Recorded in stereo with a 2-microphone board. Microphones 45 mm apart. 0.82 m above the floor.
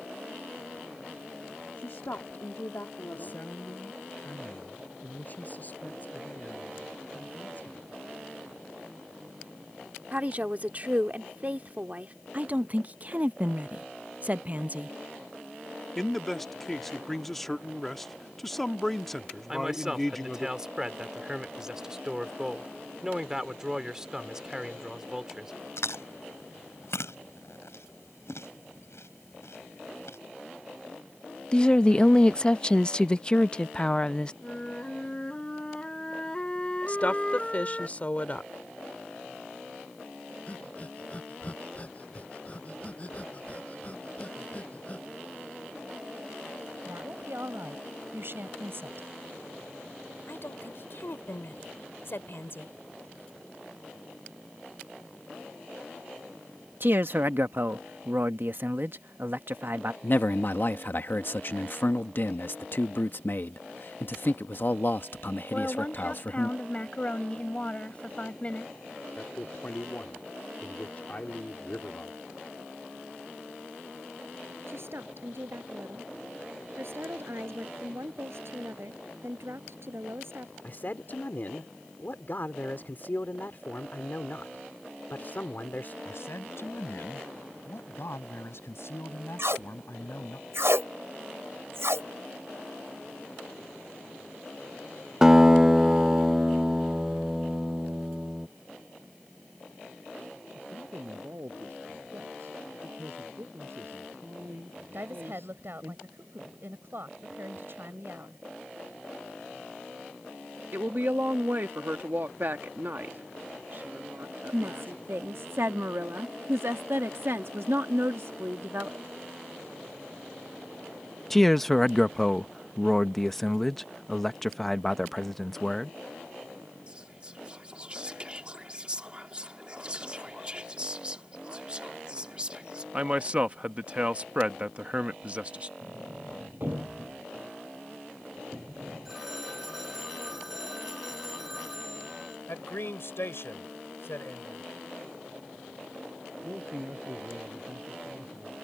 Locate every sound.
1.8 s a woman speaking: 60° left (ahead or behind)
3.1 s a man speaking: 40° left (ahead or behind)
10.1 s a woman speaking: 35° right (ahead or behind)
12.3 s a woman speaking: 35° right (ahead or behind)
15.9 s a man speaking: 5° left (ahead or behind)
19.5 s a man speaking: 15° right (ahead or behind)
25.8 s chewing: 80° left
31.5 s a woman speaking: 20° left (ahead or behind)
34.4 s a flute: 20° left (ahead or behind)
36.9 s a woman speaking: 35° left (ahead or behind)
40.5 s breathing: 30° left (ahead or behind)
46.9 s a woman speaking: 60° right (ahead or behind)
50.3 s a woman speaking: 60° left (ahead or behind)
56.8 s a man speaking: 50° right (ahead or behind)
60.0 s a man speaking: 50° left (ahead or behind)
65.5 s a woman speaking: 30° left (ahead or behind)
69.2 s a man speaking: 40° left (ahead or behind)
74.7 s a woman speaking: 65° right (ahead or behind)
80.6 s a man speaking: 50° left (ahead or behind)
86.0 s a man speaking: 70° left (ahead or behind)
89.4 s tape being pulled: 75° right (ahead or behind)
95.2 s a guitar: 15° right (ahead or behind)
100.5 s a man speaking: 60° right (ahead or behind)
104.9 s a woman speaking: 55° right (ahead or behind)
110.7 s a woman speaking: 50° right (ahead or behind)
114.5 s a woman speaking: 65° right (ahead or behind)
121.3 s a man speaking: 5° left (ahead or behind)
126.9 s whispering: 25° right (ahead or behind)
132.9 s a man speaking: 30° right (ahead or behind)
135.8 s a sliding door: 45° right (ahead or behind)
139.1 s a phone ringing: 10° right (ahead or behind)
142.5 s a man speaking: 65° left (ahead or behind)
146.4 s a man speaking: 30° right (ahead or behind)